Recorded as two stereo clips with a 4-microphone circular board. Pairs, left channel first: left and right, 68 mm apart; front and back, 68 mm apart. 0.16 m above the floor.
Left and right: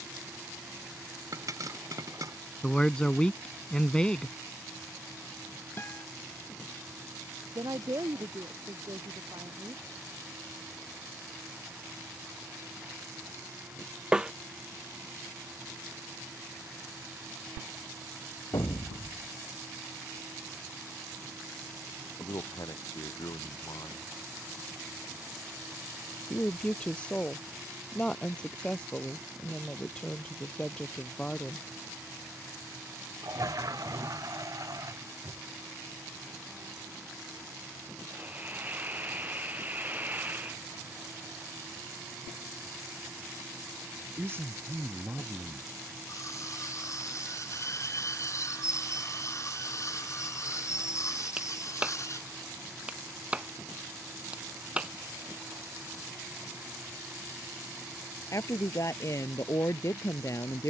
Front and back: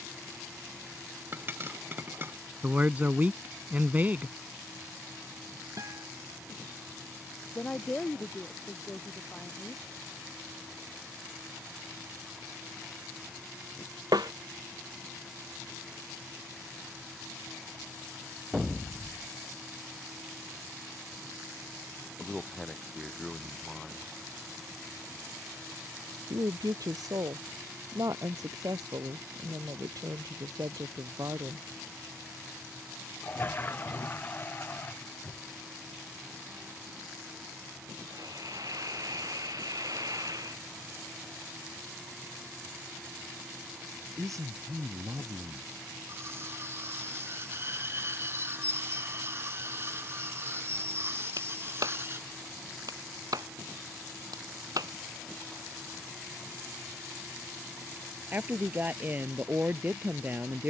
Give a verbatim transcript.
The words are weak and vague. Then I dare you to do it, says Josie defiantly. A little panic fear grew in his mind. He rebuked his soul, not unsuccessfully, and then they returned to the subject of Varden. Isn't he lovely? After we got in, the ore did come down and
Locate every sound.
1.3 s a pop: 125° right
2.6 s a man speaking: 150° left
5.8 s a guitar: 145° left
7.5 s a woman speaking: 70° right
14.1 s a snare drum: 170° right
18.5 s an explosion: 100° left
22.2 s a man speaking: 85° left
26.3 s a woman speaking: 165° left
33.2 s a toilet flushing: 60° right
38.1 s a hiss: 155° right
44.2 s a man speaking: 145° right
46.1 s cutlery clinking: 130° left
51.4 s a clap: 160° right
58.3 s a woman speaking: 120° left